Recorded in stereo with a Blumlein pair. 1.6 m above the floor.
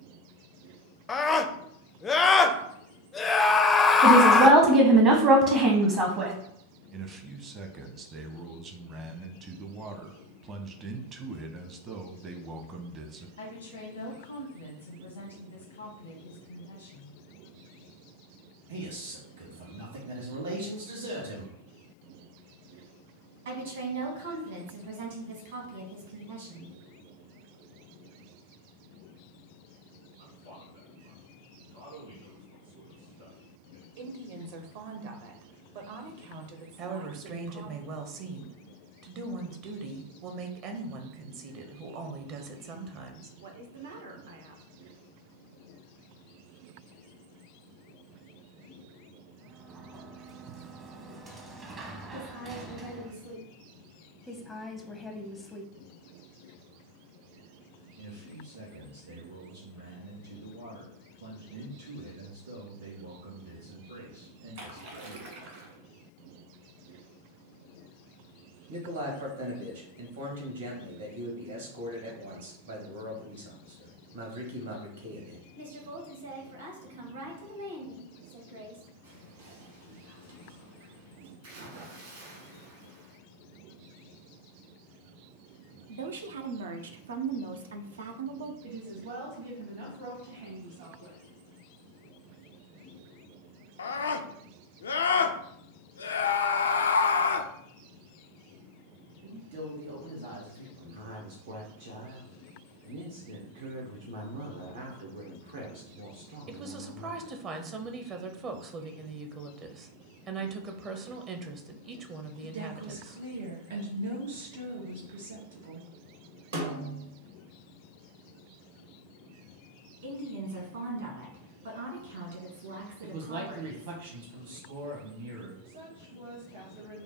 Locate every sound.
1.1 s a scream: 20° left, 0.6 m
4.0 s a woman speaking: 35° right, 1.0 m
6.9 s a man speaking: 25° right, 0.9 m
13.4 s a woman speaking: 70° left, 1.1 m
18.7 s a man speaking: 65° right, 3 m
23.4 s a woman speaking: 60° right, 1.9 m
30.2 s a man speaking: 65° right, 2.5 m
34.0 s a woman speaking: 50° right, 1.0 m
36.8 s a woman speaking: 40° right, 0.9 m
43.4 s a woman speaking: 60° right, 1.0 m
49.4 s a sliding door: 20° right, 0.8 m
52.1 s a woman speaking: 65° right, 2.0 m
54.3 s a woman speaking: 10° left, 0.7 m
58.0 s a man speaking: 65° right, 2.5 m
64.5 s a splash: 50° right, 1.5 m
68.7 s a man speaking: 65° right, 1.8 m
75.5 s a woman speaking: 65° right, 1.7 m
79.0 s whispering: 70° right, 3 m
81.4 s a splash: 60° right, 1.9 m
85.9 s a woman speaking: 65° right, 0.7 m
88.6 s a woman speaking: 60° right, 1.6 m
93.8 s a scream: 70° left, 0.6 m
99.2 s a man speaking: 60° right, 2.5 m
100.8 s a woman speaking: 65° right, 1.1 m
106.5 s a woman speaking: 30° right, 0.8 m
112.4 s a woman speaking: 60° right, 2.5 m
116.5 s a snare drum: 65° right, 1.5 m
120.0 s a woman speaking: 65° right, 2.5 m
123.0 s a man speaking: 60° right, 1.7 m
125.7 s a woman speaking: 65° right, 2.5 m